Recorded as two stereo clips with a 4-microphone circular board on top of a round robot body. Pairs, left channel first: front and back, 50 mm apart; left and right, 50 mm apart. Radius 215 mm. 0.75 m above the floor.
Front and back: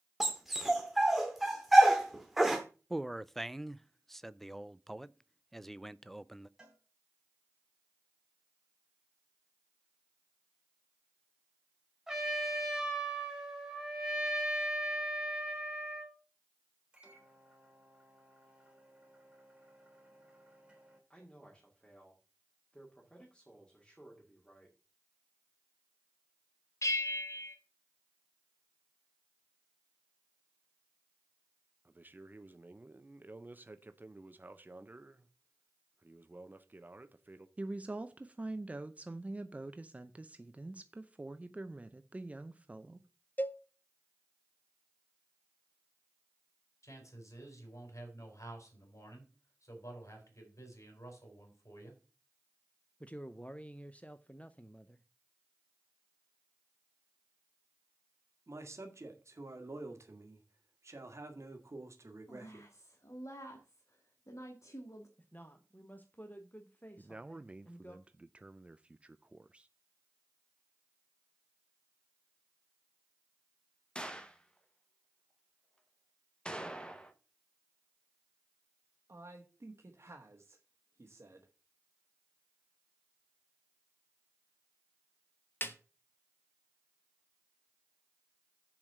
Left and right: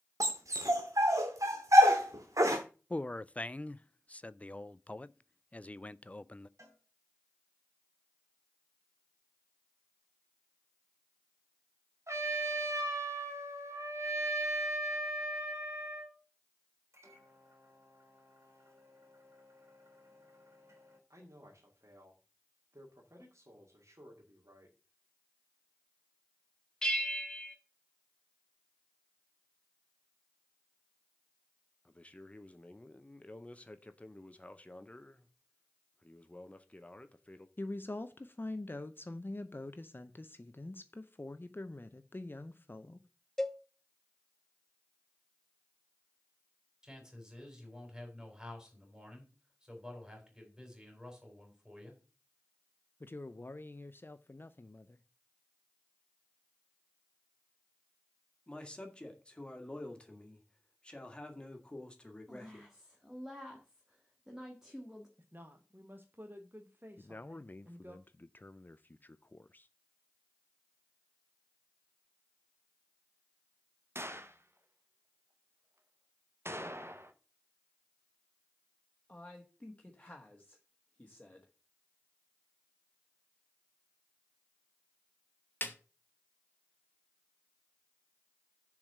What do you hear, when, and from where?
0.2 s a dog barking: 95° right, 0.6 m
2.9 s a man speaking: 75° left, 0.7 m
6.6 s a cowbell: 100° right, 3.5 m
12.1 s a trumpet: 100° right, 3 m
16.9 s a microwave: 110° right, 3.5 m
21.1 s a man speaking: 75° right, 2 m
26.8 s a bell: 15° left, 1.3 m
31.9 s a man speaking: 145° left, 1.1 m
37.6 s a woman speaking: 125° left, 0.9 m
43.4 s a cowbell: 15° left, 0.9 m
46.8 s a man speaking: 10° right, 4.5 m
53.0 s a man speaking: 60° left, 0.7 m
58.5 s a man speaking: 160° left, 2.0 m
62.3 s a woman speaking: 10° right, 1.7 m
65.2 s a woman speaking: 50° right, 1.2 m
67.0 s a man speaking: 120° left, 0.7 m
74.0 s a gunshot: 70° right, 1.3 m
79.1 s a man speaking: 160° left, 1.5 m
85.6 s a snare drum: 45° left, 1.3 m